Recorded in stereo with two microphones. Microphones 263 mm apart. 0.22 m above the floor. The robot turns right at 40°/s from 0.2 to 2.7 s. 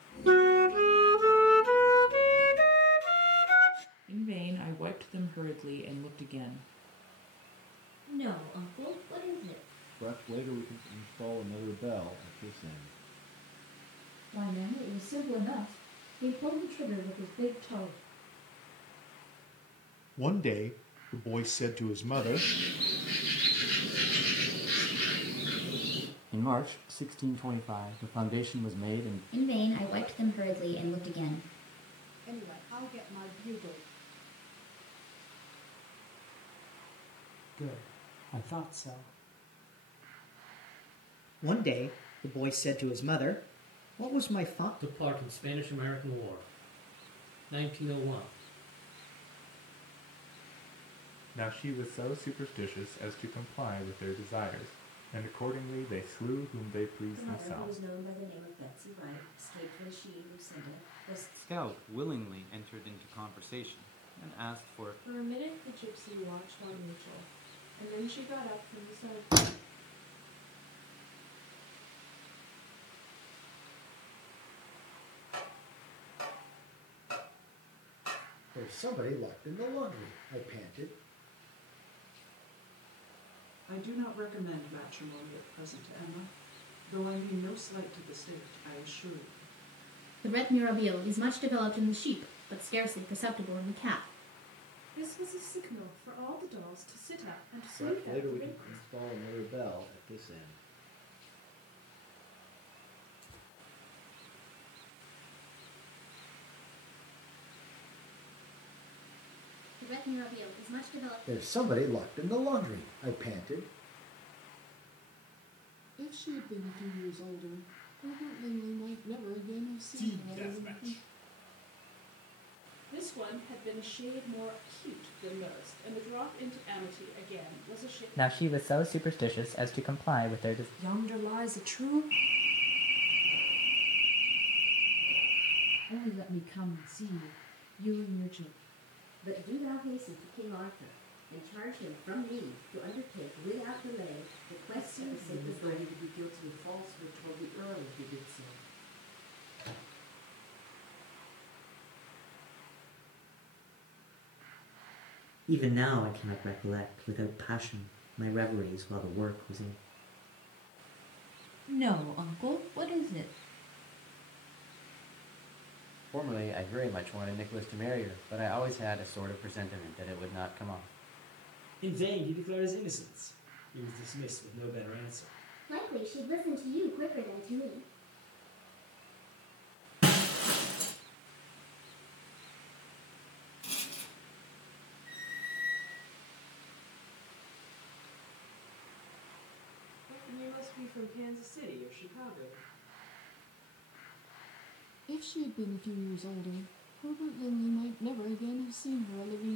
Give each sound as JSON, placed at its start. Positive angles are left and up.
{"t": 0.3, "sound": "a flute", "azimuth_deg": -55, "distance_m": 0.6}
{"t": 4.1, "sound": "a woman speaking", "side_deg": -30, "distance_m": 2.0}
{"t": 8.1, "sound": "a woman speaking", "side_deg": -45, "distance_m": 7.0}
{"t": 10.0, "sound": "a man speaking", "side_deg": -25, "distance_m": 1.2}
{"t": 14.3, "sound": "a woman speaking", "side_deg": -65, "distance_m": 4.5}
{"t": 20.2, "sound": "a man speaking", "side_deg": 30, "distance_m": 1.2}
{"t": 22.1, "sound": "a bird", "side_deg": -65, "distance_m": 9.0}
{"t": 26.3, "sound": "a man speaking", "side_deg": -15, "distance_m": 1.5}
{"t": 29.3, "sound": "a woman speaking", "side_deg": 50, "distance_m": 4.0}
{"t": 32.3, "sound": "a woman speaking", "side_deg": -30, "distance_m": 2.5}
{"t": 37.6, "sound": "a woman speaking", "side_deg": 25, "distance_m": 2.0}
{"t": 41.4, "sound": "a man speaking", "side_deg": 35, "distance_m": 1.9}
{"t": 44.8, "sound": "a man speaking", "side_deg": -70, "distance_m": 4.0}
{"t": 51.4, "sound": "a man speaking", "side_deg": 30, "distance_m": 1.4}
{"t": 57.2, "sound": "a woman speaking", "side_deg": -80, "distance_m": 9.0}
{"t": 61.4, "sound": "a man speaking", "side_deg": -5, "distance_m": 1.5}
{"t": 65.0, "sound": "a woman speaking", "side_deg": -70, "distance_m": 6.5}
{"t": 69.3, "sound": "a door slam", "side_deg": -15, "distance_m": 1.5}
{"t": 75.3, "sound": "tapping", "side_deg": -85, "distance_m": 9.0}
{"t": 78.5, "sound": "a man speaking", "side_deg": -50, "distance_m": 4.0}
{"t": 83.7, "sound": "a woman speaking", "side_deg": -80, "distance_m": 7.5}
{"t": 90.2, "sound": "a woman speaking", "side_deg": -45, "distance_m": 3.5}
{"t": 95.0, "sound": "a woman speaking", "side_deg": -70, "distance_m": 5.0}
{"t": 97.8, "sound": "a man speaking", "side_deg": -35, "distance_m": 4.0}
{"t": 103.2, "sound": "tearing paper", "side_deg": 20, "distance_m": 3.5}
{"t": 109.8, "sound": "a woman speaking", "side_deg": -60, "distance_m": 4.5}
{"t": 111.3, "sound": "a man speaking", "side_deg": -15, "distance_m": 3.0}
{"t": 116.0, "sound": "a woman speaking", "side_deg": -15, "distance_m": 3.5}
{"t": 119.9, "sound": "a man speaking", "side_deg": 10, "distance_m": 3.5}
{"t": 122.9, "sound": "a woman speaking", "side_deg": -45, "distance_m": 6.0}
{"t": 128.2, "sound": "a man speaking", "side_deg": 15, "distance_m": 1.0}
{"t": 130.8, "sound": "a woman speaking", "side_deg": -35, "distance_m": 1.8}
{"t": 132.1, "sound": "an alarm", "side_deg": -40, "distance_m": 3.0}
{"t": 135.9, "sound": "a woman speaking", "side_deg": 50, "distance_m": 2.0}
{"t": 139.2, "sound": "a woman speaking", "side_deg": -65, "distance_m": 3.5}
{"t": 144.8, "sound": "a woman speaking", "side_deg": -85, "distance_m": 9.0}
{"t": 149.6, "sound": "a microwave", "side_deg": -40, "distance_m": 2.5}
{"t": 155.5, "sound": "a man speaking", "side_deg": -65, "distance_m": 3.0}
{"t": 161.7, "sound": "a woman speaking", "side_deg": -30, "distance_m": 1.9}
{"t": 166.1, "sound": "a man speaking", "side_deg": -5, "distance_m": 1.7}
{"t": 171.8, "sound": "a man speaking", "side_deg": -70, "distance_m": 5.5}
{"t": 175.7, "sound": "a woman speaking", "side_deg": -70, "distance_m": 3.5}
{"t": 180.0, "sound": "breaking glass", "side_deg": -55, "distance_m": 2.5}
{"t": 183.6, "sound": "a rattle", "side_deg": 25, "distance_m": 1.8}
{"t": 185.1, "sound": "a squeak", "side_deg": -5, "distance_m": 1.5}
{"t": 190.1, "sound": "a woman speaking", "side_deg": -75, "distance_m": 9.0}
{"t": 195.1, "sound": "a woman speaking", "side_deg": 20, "distance_m": 1.3}